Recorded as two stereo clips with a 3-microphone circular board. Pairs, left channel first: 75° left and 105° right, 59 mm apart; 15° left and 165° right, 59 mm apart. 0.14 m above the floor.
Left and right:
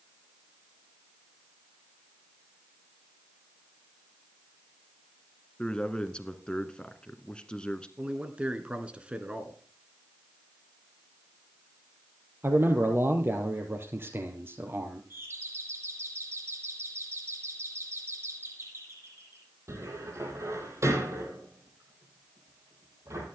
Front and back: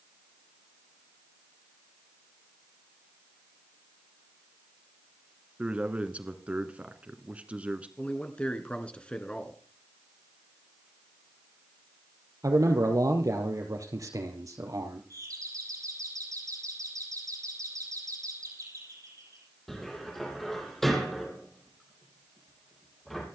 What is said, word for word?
There is evidence of a third factor, which deserves Only one theory promised to fit it all. I remember a long gallery of rusting stands of arms.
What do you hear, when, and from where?
5.6 s a man speaking: 140° left, 1.5 m
8.0 s a man speaking: 45° right, 2 m
12.4 s a man speaking: 155° right, 3.5 m
15.1 s a doorbell: 150° right, 7 m
19.7 s a cupboard door: 70° right, 5 m